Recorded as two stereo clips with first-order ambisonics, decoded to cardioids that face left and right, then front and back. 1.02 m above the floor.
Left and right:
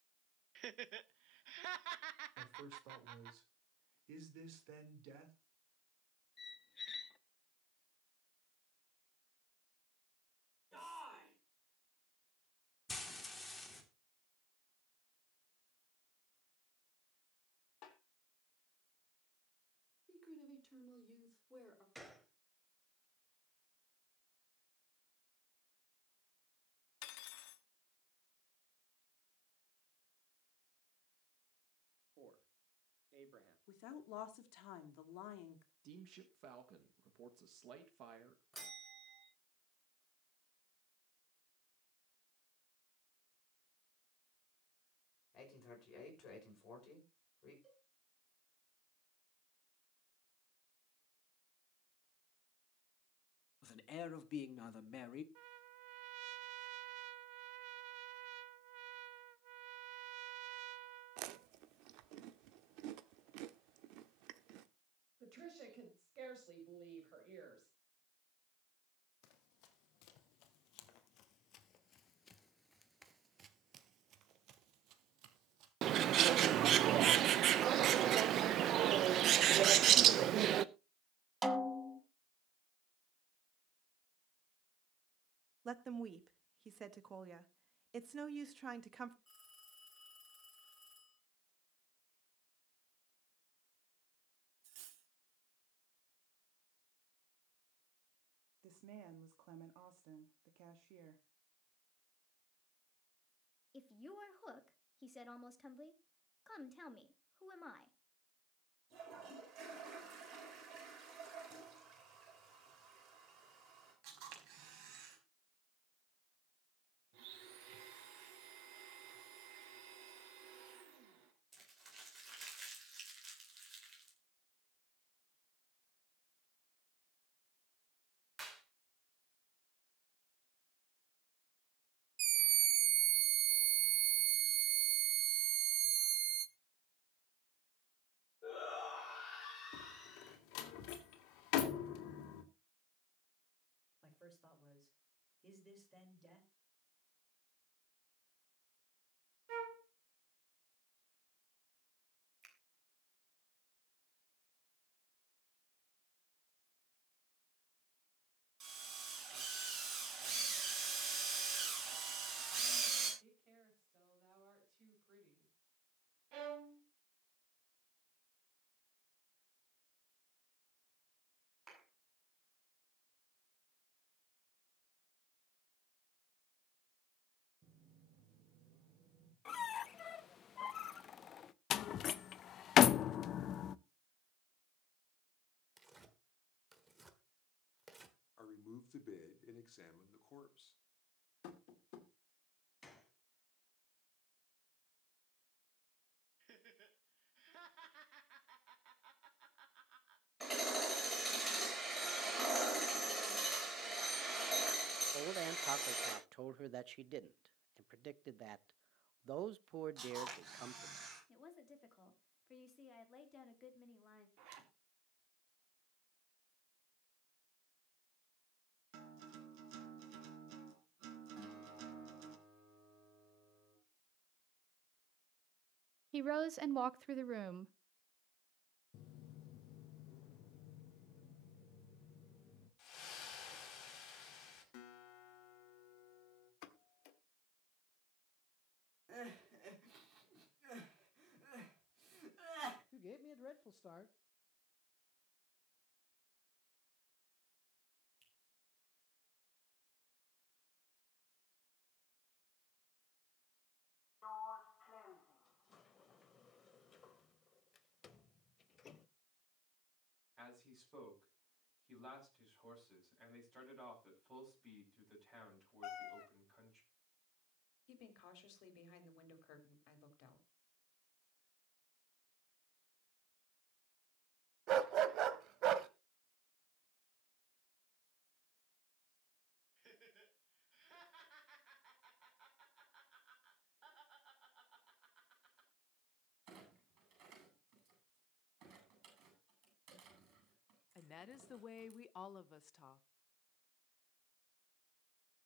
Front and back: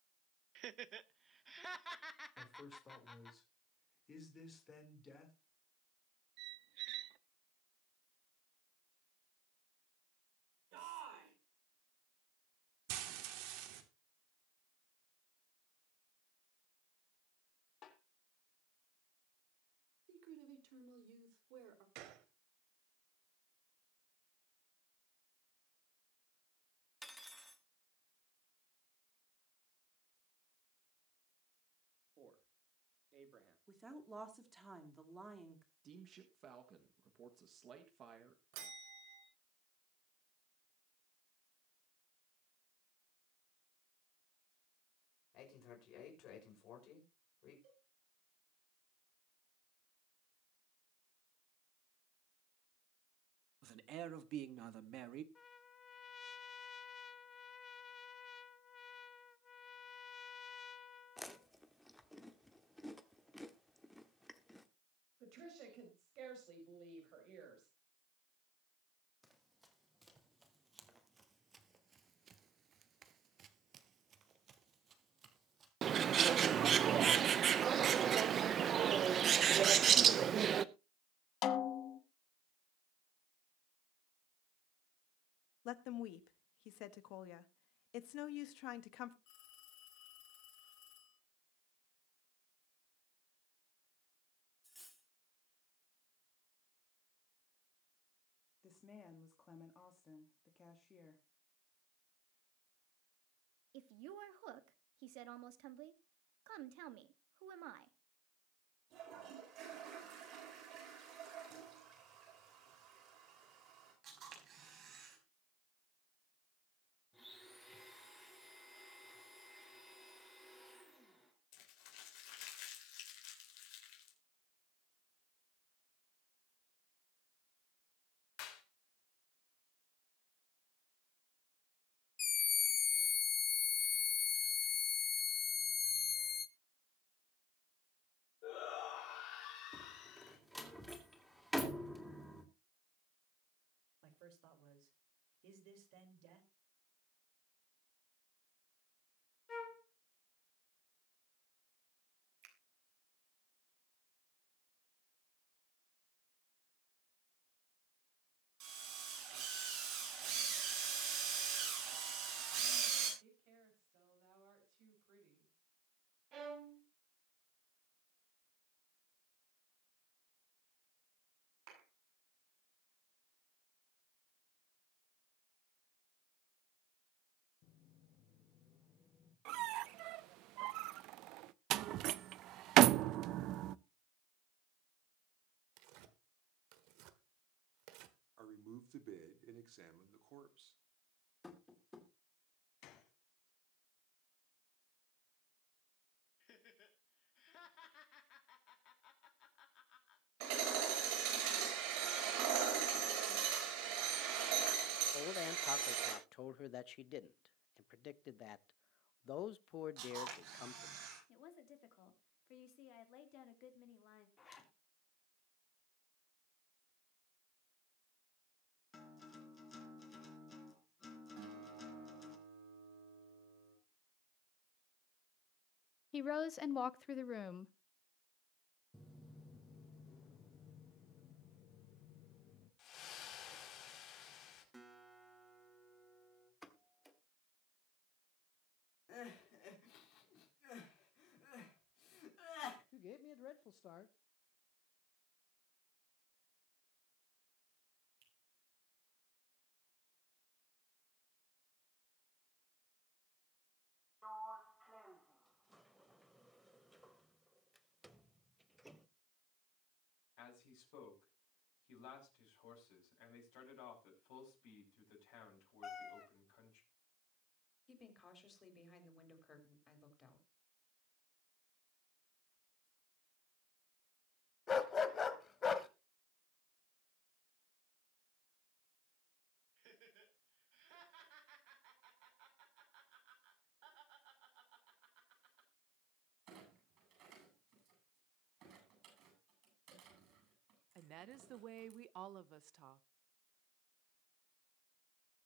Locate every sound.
0.6 s laughter: 140° right, 0.6 m; by 3.4 s 75° right, 1.6 m
2.4 s a man speaking: 70° right, 3 m
6.4 s a squeak: 160° left, 0.7 m
10.7 s a shout: 175° right, 7.5 m
12.9 s frying: 170° left, 2.5 m
17.8 s a snare drum: 50° left, 3.5 m
20.1 s a woman speaking: 175° left, 4 m
21.9 s a gunshot: straight behind, 1.5 m
27.0 s cutlery clinking: 90° left, 1.0 m
32.2 s a man speaking: 120° right, 2.5 m
33.7 s a woman speaking: 100° left, 2.5 m
35.8 s a man speaking: 125° right, 1.5 m
38.5 s a bell: 175° right, 5 m
45.3 s a man speaking: 40° left, 5.5 m
47.6 s a cowbell: 165° right, 8 m
53.6 s a man speaking: 135° left, 1.2 m
55.4 s a trumpet: 70° right, 0.6 m
61.2 s chewing: 85° right, 1.0 m
65.2 s a woman speaking: 135° right, 4.5 m
69.2 s running footsteps: 90° left, 2.5 m; by 75.7 s 115° right, 2.5 m
75.8 s a bird: 125° right, 0.6 m
81.4 s a snare drum: 15° right, 1.3 m
85.7 s a woman speaking: 20° right, 1.3 m
89.3 s a phone ringing: 5° left, 6.5 m
94.6 s cutlery clinking: 90° right, 1.4 m
98.6 s a woman speaking: 65° right, 1.4 m
103.7 s a woman speaking: 170° left, 1.4 m
108.9 s a toilet flushing: 135° right, 8.5 m
114.0 s a camera shutter: 125° right, 5 m
117.1 s a blender: 90° right, 3.5 m
121.5 s crumpling: 15° right, 4 m
128.4 s a clap: 10° right, 4 m
132.2 s a scream: 60° right, 1.4 m
138.4 s a shout: 35° left, 6 m
139.7 s a door slam: 90° left, 2.5 m
144.0 s a man speaking: 170° right, 4 m
149.5 s a flute: 65° right, 3 m
152.4 s a finger snap: 160° right, 3.5 m
158.6 s a drill: 145° right, 9.5 m
163.2 s a woman speaking: 155° right, 5.5 m
166.3 s a violin: 120° right, 2.5 m
171.7 s a clap: 165° right, 9 m
177.6 s footsteps: 25° right, 3.5 m; by 179.3 s 60° right, 4 m
179.4 s a squeak: 150° left, 0.6 m
181.7 s a door slam: 140° left, 0.5 m
185.8 s tearing paper: 170° right, 1.4 m
188.4 s a man speaking: 145° left, 2.0 m
191.4 s tapping: 80° left, 2.5 m
192.8 s a gunshot: 15° left, 1.6 m
196.4 s laughter: 45° right, 2 m
200.4 s hammering: 175° right, 7.5 m
205.1 s a man speaking: 45° right, 0.6 m
210.0 s a camera shutter: 160° right, 10 m
211.3 s a woman speaking: 25° left, 2.5 m
214.4 s a zipper: 65° right, 3 m
218.9 s a guitar: 70° right, 3 m
221.4 s a guitar: 145° right, 8 m
226.1 s a woman speaking: 50° right, 0.6 m
228.9 s footsteps: 85° left, 1.7 m; by 232.7 s 40° left, 4.5 m
232.8 s a splash: 45° left, 4.5 m
234.7 s a guitar: 95° left, 1.7 m
236.6 s a pop: 85° left, 1.3 m
239.1 s crying: 35° right, 3.5 m
242.9 s a man speaking: 30° left, 0.7 m
248.2 s a finger snap: 165° right, 5 m
254.2 s a sliding door: 90° left, 0.8 m
260.4 s a man speaking: 15° right, 6.5 m
265.8 s a cat meowing: 55° left, 1.6 m
267.9 s a woman speaking: 65° left, 3.5 m
274.7 s a dog barking: 60° right, 1.2 m
279.8 s laughter: 160° right, 7 m
286.5 s a clunk: 135° right, 9 m
290.9 s a woman speaking: 145° left, 0.5 m